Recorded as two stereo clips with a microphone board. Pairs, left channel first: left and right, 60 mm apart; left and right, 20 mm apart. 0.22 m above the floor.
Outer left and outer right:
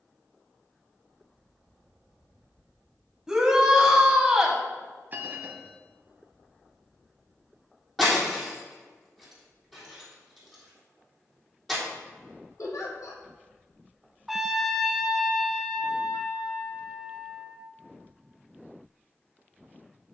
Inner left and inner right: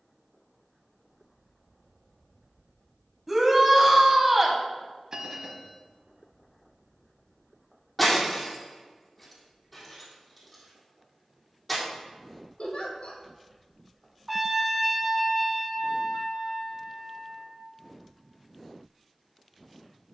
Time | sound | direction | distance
3.3 | a shout | 10° right (ahead or behind) | 1.2 m
5.1 | a bell | 30° right (ahead or behind) | 0.8 m
8.0 | breaking glass | 5° left (ahead or behind) | 3 m
12.6 | a giggle | 60° left (ahead or behind) | 2.0 m
14.3 | a trumpet | 5° right (ahead or behind) | 1.0 m